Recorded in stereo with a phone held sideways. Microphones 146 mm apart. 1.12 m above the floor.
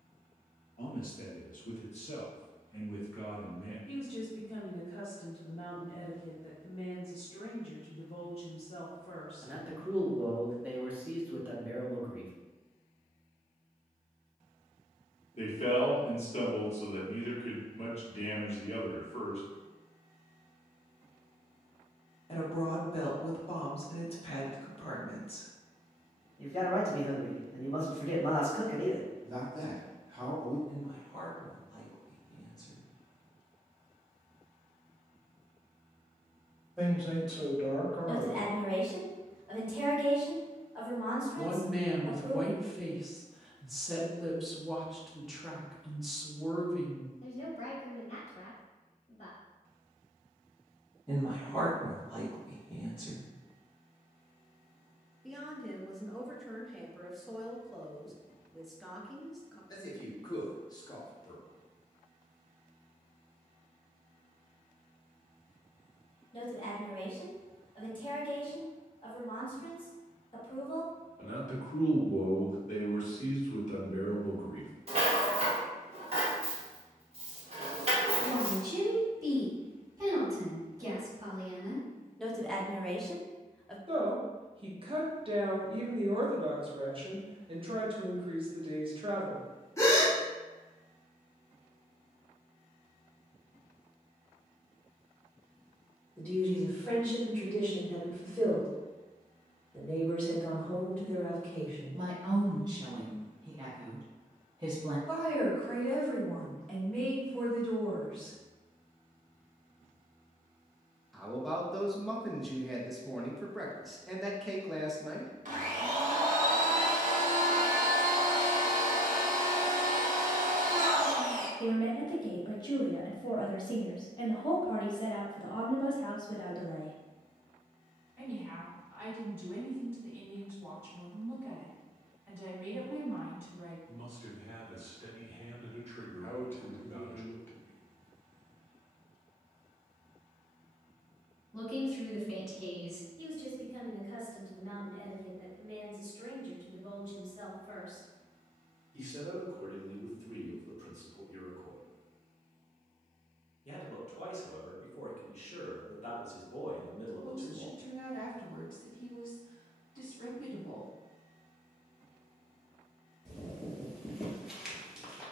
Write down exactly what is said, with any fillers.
Honest, that is, with itself and with God and man. He was just becoming accustomed to the mountain etiquette that commands a stranger to divulge himself first. And at the cruel blow, they were seized with unbearable grief. They fell and stumbled so that neither could much damage the other at first. And a broad belt with bombs in its padded compartments. You've got a right to be hungry, and you mustn't forget Ma's cooking either. Not that. How old in my heart will I like he answered. Things ain't so dark, are they? Of admiration, of interrogation, of remonstrance. One man with a white face and set lips watched the track unswerving. There's no bridegroom in that trap, but... In my heart more likely, he answered. Beyond him was an overturned hamper of soiled clothes, with stockings... As if you could, scoffed Pearl. Notes of admiration, of interrogation, of remonstrance, approval. And at the cruel woe, they were seized with unbearable grief. One, two, B. Pendleton, gasped Pollyanna. Notes of admiration, of... No, he cut down even the Orthodox ration and tried to increase the day's travel. The duties of friendship and tradition had been fulfilled. The neighbors had gone home to their avocation. My own showing, he echoed. His blank fire cried everyone and made for the doors. How about those muffins you had this morning for breakfast and that cake last night? They were met at the gate by Julia and four other seniors, and the whole party set out for the omnibus house without delay. Anyhow, I didn't do anything to the Indians' watch more than look at it, and I made up my mind to write. You must have had a steady hand and a trigger. How to dodge. Looking through the faint haze, he was just becoming accustomed to the mountain etiquette that commands a stranger to divulge himself first. He set out accordingly with three of the principal Iroquois. He had to look twice, however, before he could be sure that that was his boy in the middle of the tumult. It should turn out afterwards that he was disreputable.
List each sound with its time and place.
0.8 s a man speaking: 70° left (ahead or behind), 0.8 m; by 3.8 s 5° left (ahead or behind), 1.2 m
3.9 s a woman speaking: 45° left (ahead or behind), 0.5 m
9.4 s a man speaking: 10° right (ahead or behind), 0.6 m
15.4 s a man speaking: 50° left (ahead or behind), 0.9 m
22.3 s a woman speaking: 40° left (ahead or behind), 0.8 m
26.4 s a man speaking: 45° left (ahead or behind), 1.1 m
29.2 s a man speaking: 20° right (ahead or behind), 0.9 m
30.7 s a woman speaking: 25° left (ahead or behind), 0.8 m
36.8 s a man speaking: 5° right (ahead or behind), 1.6 m
38.1 s a woman speaking: 5° right (ahead or behind), 1.4 m
41.4 s a woman speaking: centre (ahead or behind), 0.6 m
47.2 s a woman speaking: 55° left (ahead or behind), 0.6 m
51.1 s a woman speaking: 5° left (ahead or behind), 0.8 m
55.2 s a woman speaking: centre (ahead or behind), 0.5 m
59.7 s a man speaking: 25° left (ahead or behind), 0.6 m
66.3 s a woman speaking: 35° left (ahead or behind), 1.0 m
71.2 s a man speaking: 60° left (ahead or behind), 1.0 m
74.9 s a rattle: 45° right (ahead or behind), 0.9 m
78.2 s a woman speaking: 25° right (ahead or behind), 1.4 m
82.2 s a woman speaking: 5° left (ahead or behind), 0.6 m
83.9 s a woman speaking: 40° right (ahead or behind), 0.6 m
89.8 s a gasp: 20° left (ahead or behind), 0.5 m
96.2 s a woman speaking: 10° left (ahead or behind), 1.0 m
101.9 s a woman speaking: 30° right (ahead or behind), 0.6 m
105.1 s a woman speaking: 5° left (ahead or behind), 1.3 m
111.1 s a man speaking: centre (ahead or behind), 0.6 m
115.5 s a blender: 65° right (ahead or behind), 0.6 m
121.6 s a woman speaking: 30° left (ahead or behind), 0.7 m
128.2 s a woman speaking: 15° right (ahead or behind), 1.4 m
133.9 s a man speaking: 50° right (ahead or behind), 1.0 m
136.2 s a man speaking: 15° left (ahead or behind), 0.6 m
141.5 s a woman speaking: 5° right (ahead or behind), 1.8 m
143.2 s a woman speaking: 60° right (ahead or behind), 1.5 m
148.9 s a man speaking: 55° right (ahead or behind), 1.4 m
153.7 s a man speaking: 50° left (ahead or behind), 0.9 m
157.1 s a woman speaking: 85° left, 0.9 m
163.2 s footsteps: 5° left (ahead or behind), 1.2 m; by 165.2 s 5° right (ahead or behind), 1.1 m